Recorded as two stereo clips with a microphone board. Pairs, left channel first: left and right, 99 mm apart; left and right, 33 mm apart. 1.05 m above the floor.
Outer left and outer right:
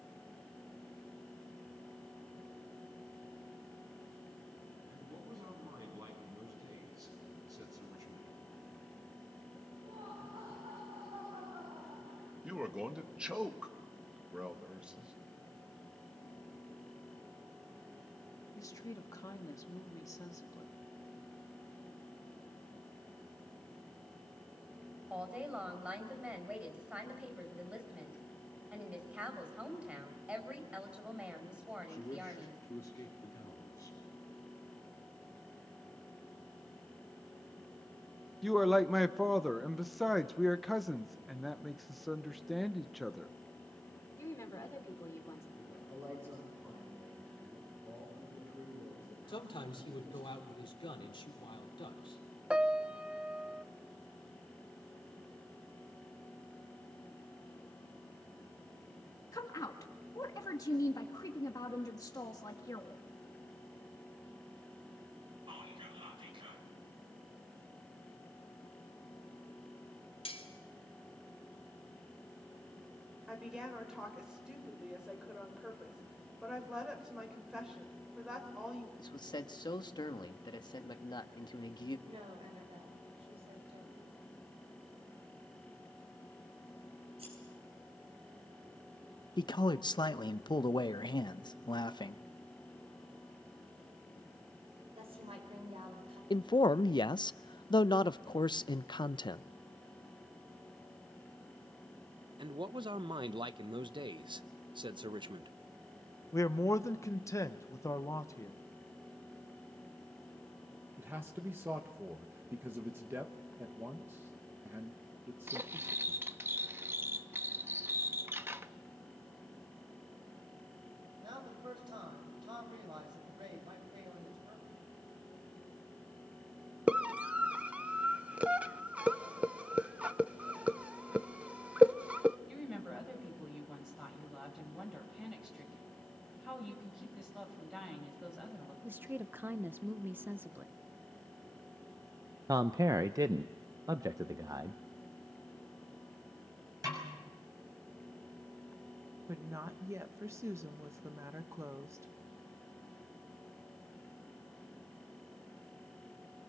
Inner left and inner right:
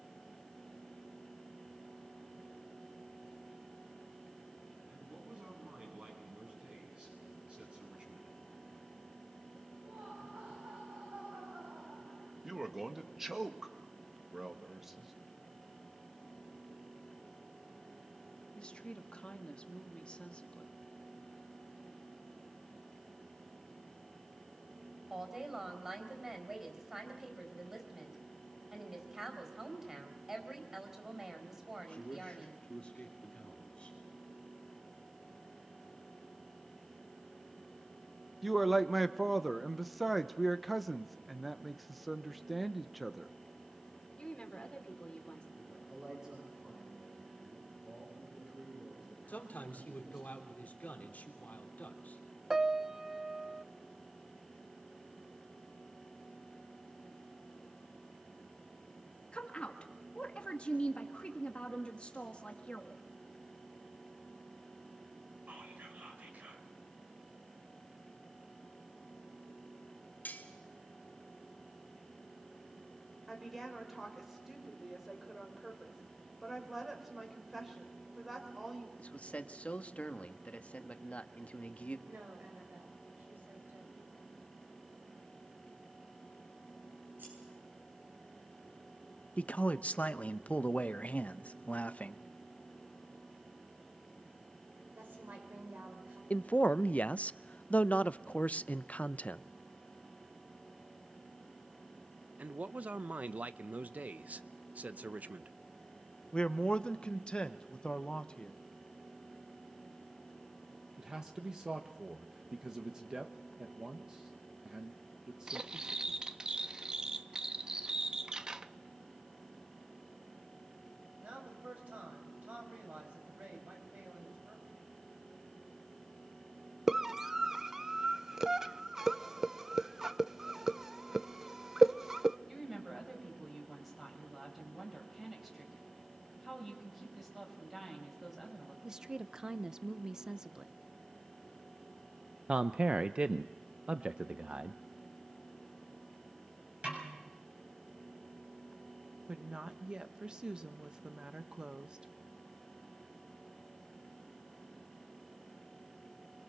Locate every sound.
4.9 s a man speaking: 40° right (ahead or behind), 9.5 m
9.8 s laughter: 75° right (ahead or behind), 7.5 m
12.4 s a man speaking: 10° right (ahead or behind), 1.7 m
18.6 s a woman speaking: 35° left (ahead or behind), 1.6 m
25.1 s a woman speaking: 15° right (ahead or behind), 4 m
31.9 s a man speaking: 30° left (ahead or behind), 2.5 m
38.4 s a man speaking: centre (ahead or behind), 0.9 m
44.2 s a woman speaking: 30° left (ahead or behind), 3.5 m
45.5 s a man speaking: 25° right (ahead or behind), 10 m
49.3 s a man speaking: 55° left (ahead or behind), 3 m
52.5 s a piano: 10° right (ahead or behind), 0.5 m
59.3 s a woman speaking: 40° left (ahead or behind), 1.5 m
65.5 s whispering: 60° right (ahead or behind), 4 m
70.2 s cutlery clinking: 75° left (ahead or behind), 3 m
73.3 s a woman speaking: 5° right (ahead or behind), 5 m
79.0 s a man speaking: 45° left (ahead or behind), 1.2 m
82.1 s a woman speaking: 80° right, 5.5 m
87.2 s scissors: 75° right (ahead or behind), 8 m
89.4 s a man speaking: 50° left (ahead or behind), 0.8 m
94.9 s a woman speaking: 75° right (ahead or behind), 5 m
96.3 s a man speaking: 50° left (ahead or behind), 0.5 m
102.4 s a man speaking: 50° right (ahead or behind), 0.6 m
106.3 s a man speaking: 30° left (ahead or behind), 1.0 m
111.0 s a man speaking: 25° right (ahead or behind), 1.2 m
115.5 s cutlery clinking: 25° right (ahead or behind), 0.6 m
121.2 s a man speaking: 50° right (ahead or behind), 5 m
126.9 s a scream: 15° right (ahead or behind), 0.7 m
132.5 s a woman speaking: 5° right (ahead or behind), 5.5 m
138.8 s a woman speaking: 20° right (ahead or behind), 0.5 m
142.5 s a man speaking: 35° right (ahead or behind), 0.5 m
146.8 s a snare drum: 40° right (ahead or behind), 7 m
149.3 s a woman speaking: 30° right (ahead or behind), 1.0 m